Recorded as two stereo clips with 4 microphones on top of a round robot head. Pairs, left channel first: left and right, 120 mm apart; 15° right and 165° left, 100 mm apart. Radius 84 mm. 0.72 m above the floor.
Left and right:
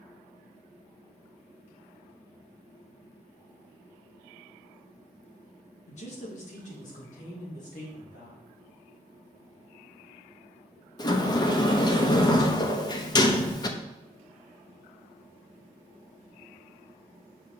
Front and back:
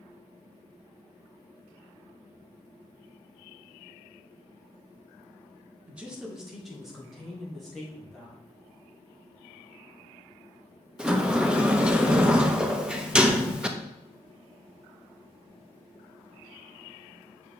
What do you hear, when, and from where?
5.9 s a woman speaking: 90° left, 1.4 m; by 8.4 s 75° left, 4.5 m
11.0 s a sliding door: 90° left, 0.8 m